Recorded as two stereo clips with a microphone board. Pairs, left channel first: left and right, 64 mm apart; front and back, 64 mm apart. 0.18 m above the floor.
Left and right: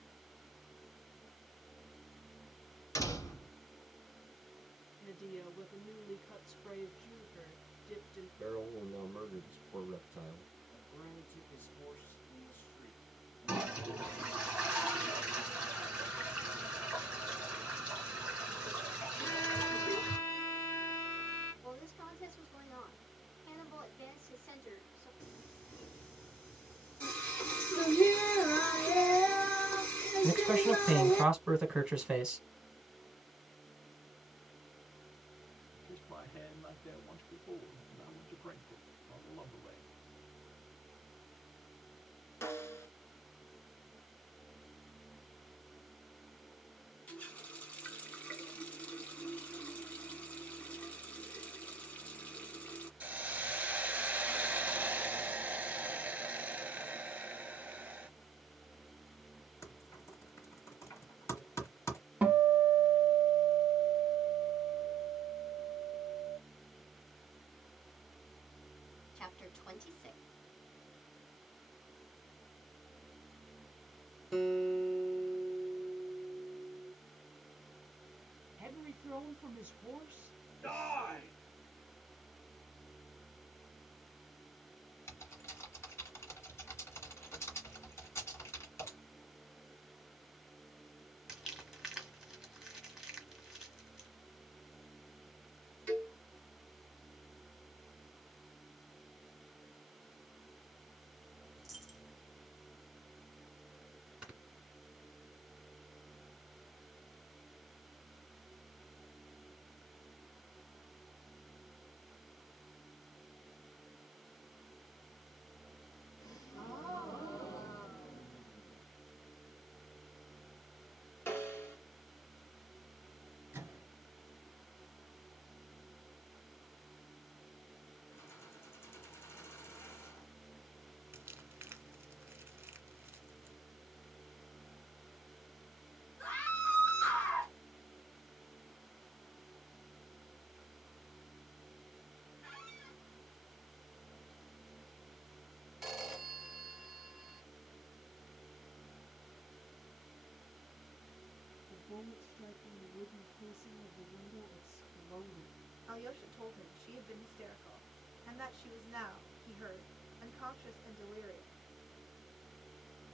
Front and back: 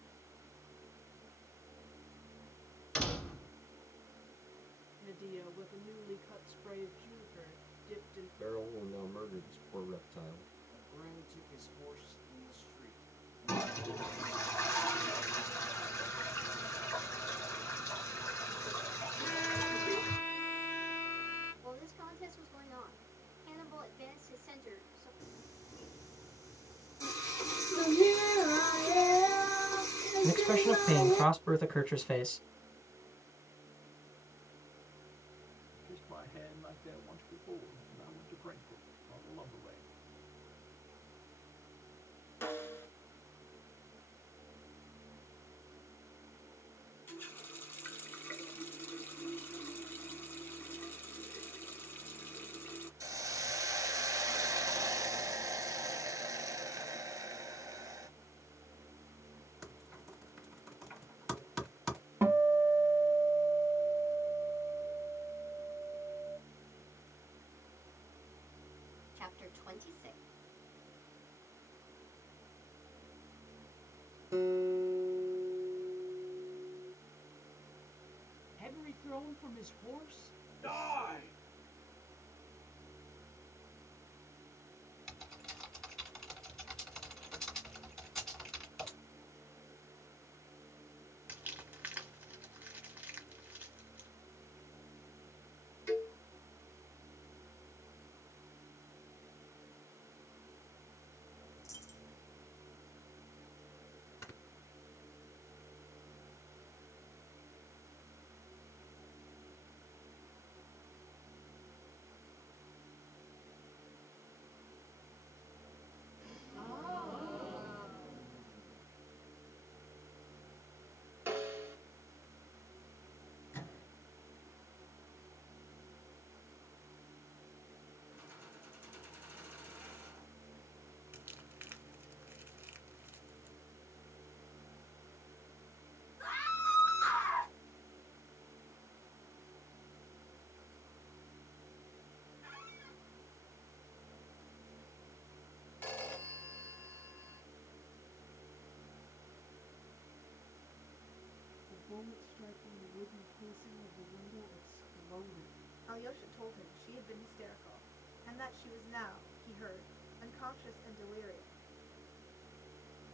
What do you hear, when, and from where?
3.0 s a door slam: 80° left, 1.7 m
5.0 s a woman speaking: 170° left, 1.0 m
8.4 s a man speaking: 45° right, 1.1 m
10.7 s a man speaking: 95° left, 1.2 m
13.5 s a toilet flushing: 20° right, 1.7 m
19.2 s a violin: 40° left, 1.9 m
21.6 s a woman speaking: 130° left, 1.6 m
25.2 s singing: 20° left, 1.7 m
30.2 s a man speaking: 40° right, 1.2 m
35.7 s a man speaking: 30° left, 2 m
42.4 s a snare drum: 45° left, 0.6 m
47.1 s a running tap: 35° left, 0.9 m
53.0 s a hiss: 155° right, 0.6 m
59.6 s typing on a keyboard: 90° left, 2 m
62.2 s a guitar: 150° right, 0.8 m
69.2 s a woman speaking: 160° left, 1.3 m
74.3 s a guitar: 175° left, 0.7 m
78.6 s a woman speaking: 55° right, 1.2 m
80.6 s a shout: 20° left, 2.0 m
85.1 s typing on a keyboard: 80° left, 1.7 m
91.3 s crumpling: 175° right, 1.4 m
95.9 s a cowbell: 25° left, 2.5 m
101.6 s a dropped coin: 5° left, 1.0 m
104.2 s snoring: 20° right, 1.3 m
116.2 s a gasp: 100° left, 0.9 m
121.3 s a snare drum: 130° left, 1.2 m
123.5 s a microwave: 45° right, 1.6 m
128.1 s keys jangling: 125° left, 1.4 m
131.1 s crumpling: 135° right, 0.5 m
136.2 s a scream: 35° left, 2.0 m
142.4 s a squeak: 160° left, 0.9 m
145.8 s a phone ringing: 10° right, 0.8 m
151.7 s a woman speaking: 60° left, 1.8 m
155.9 s a woman speaking: 10° right, 1.8 m